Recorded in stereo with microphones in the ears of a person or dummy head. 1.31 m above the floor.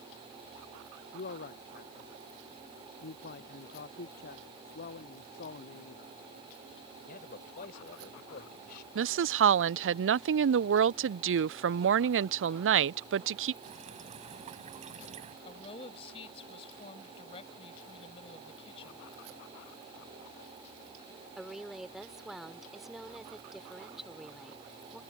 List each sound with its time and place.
1.1 s a man speaking: 55° left (ahead or behind)
7.1 s a man speaking: 50° left (ahead or behind)
8.9 s a woman speaking: 60° right (ahead or behind)
13.6 s dripping: 40° right (ahead or behind)
15.4 s a woman speaking: 30° left (ahead or behind)
21.4 s a woman speaking: centre (ahead or behind)